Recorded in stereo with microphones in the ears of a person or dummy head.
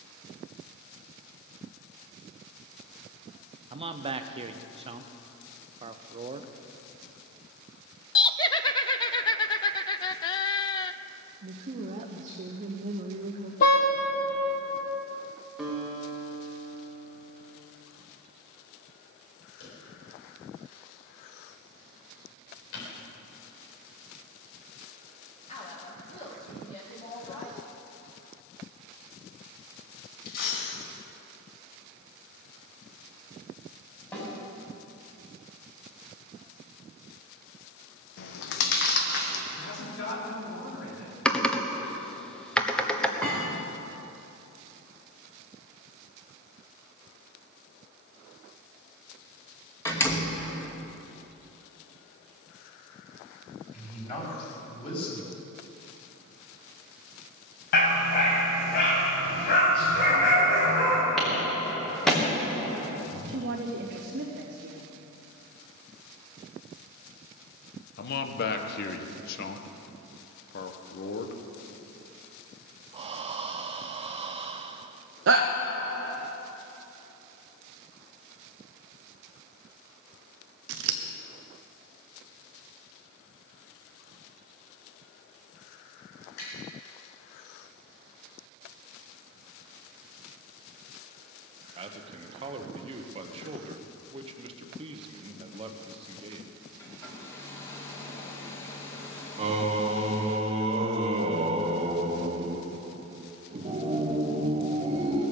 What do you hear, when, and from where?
3.7 s a man speaking: 30° right (ahead or behind), 0.8 m
8.2 s laughter: 25° left (ahead or behind), 0.5 m
11.4 s a woman speaking: 45° right (ahead or behind), 0.9 m
13.6 s a car horn: 50° left (ahead or behind), 2.5 m
15.6 s a guitar: 5° right (ahead or behind), 2.5 m
19.6 s a drawer: 75° left (ahead or behind), 4 m
25.5 s a woman speaking: 40° left (ahead or behind), 2 m
30.2 s a dropped coin: 65° left (ahead or behind), 4.5 m
34.1 s a snare drum: 10° left (ahead or behind), 5 m
38.2 s chewing: 55° left (ahead or behind), 0.9 m
39.5 s a man speaking: 65° left (ahead or behind), 4 m
41.2 s typing on a keyboard: 5° left (ahead or behind), 1.1 m
43.2 s a thud: 5° left (ahead or behind), 2.5 m
49.9 s a door slam: 15° left (ahead or behind), 2.5 m
53.7 s a man speaking: 35° left (ahead or behind), 5 m
57.7 s a dog barking: 55° left (ahead or behind), 3.5 m
61.2 s a clap: centre (ahead or behind), 3.5 m
63.3 s a woman speaking: 65° right (ahead or behind), 3 m
68.0 s a man speaking: 60° left (ahead or behind), 1.3 m
72.9 s breathing: 35° right (ahead or behind), 0.6 m
75.3 s a shout: 70° right (ahead or behind), 0.9 m
80.7 s scissors: 85° right, 0.9 m
86.4 s tapping: 55° left (ahead or behind), 5 m
91.8 s a man speaking: 35° right (ahead or behind), 1.2 m
96.8 s a hair dryer: 15° left (ahead or behind), 2 m
99.4 s singing: 35° right (ahead or behind), 1.0 m